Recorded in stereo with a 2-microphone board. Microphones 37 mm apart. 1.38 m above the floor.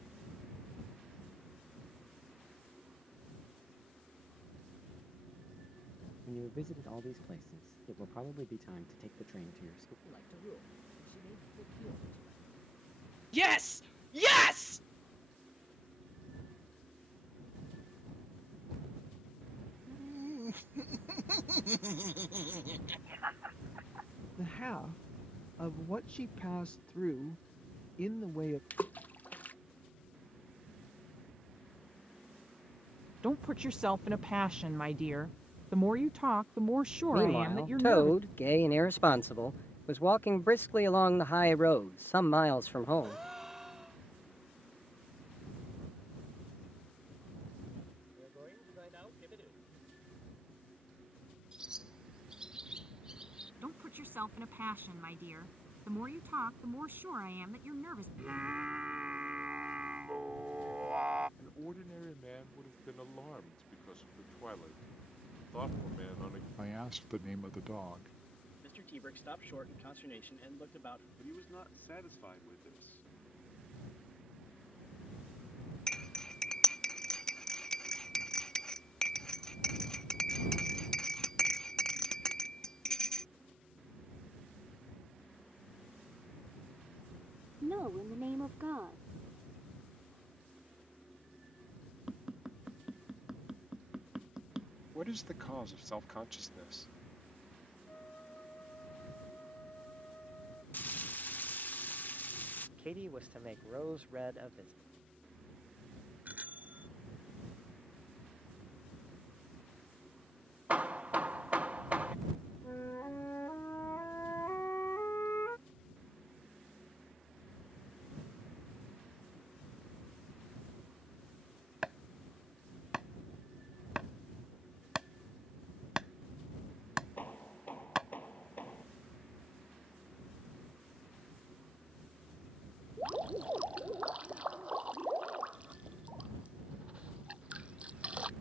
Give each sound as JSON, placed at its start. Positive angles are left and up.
{"t": 6.3, "sound": "a man speaking", "side_deg": 15}
{"t": 10.1, "sound": "a man speaking", "side_deg": 50}
{"t": 13.3, "sound": "a shout", "side_deg": 0}
{"t": 19.9, "sound": "laughter", "side_deg": -70}
{"t": 24.4, "sound": "a woman speaking", "side_deg": 35}
{"t": 28.7, "sound": "a splash", "side_deg": 50}
{"t": 33.2, "sound": "a woman speaking", "side_deg": -20}
{"t": 37.1, "sound": "a man speaking", "side_deg": 75}
{"t": 43.0, "sound": "a gasp", "side_deg": -15}
{"t": 48.1, "sound": "a man speaking", "side_deg": -35}
{"t": 51.5, "sound": "a bird", "side_deg": -25}
{"t": 53.6, "sound": "a woman speaking", "side_deg": -65}
{"t": 58.2, "sound": "singing", "side_deg": -35}
{"t": 61.4, "sound": "a man speaking", "side_deg": 25}
{"t": 66.6, "sound": "a man speaking", "side_deg": -10}
{"t": 68.6, "sound": "a man speaking", "side_deg": 55}
{"t": 71.2, "sound": "a man speaking", "side_deg": 60}
{"t": 75.9, "sound": "cutlery clinking", "side_deg": 20}
{"t": 87.6, "sound": "a woman speaking", "side_deg": -60}
{"t": 92.1, "sound": "tapping", "side_deg": -15}
{"t": 94.9, "sound": "a man speaking", "side_deg": -10}
{"t": 97.9, "sound": "a flute", "side_deg": 45}
{"t": 100.7, "sound": "frying", "side_deg": 50}
{"t": 102.8, "sound": "a man speaking", "side_deg": -35}
{"t": 106.2, "sound": "a bicycle bell", "side_deg": -50}
{"t": 110.7, "sound": "hammering", "side_deg": -40}
{"t": 112.6, "sound": "a flute", "side_deg": 80}
{"t": 121.8, "sound": "chopping", "side_deg": -20}
{"t": 127.2, "sound": "hammering", "side_deg": 50}
{"t": 133.0, "sound": "dripping", "side_deg": -35}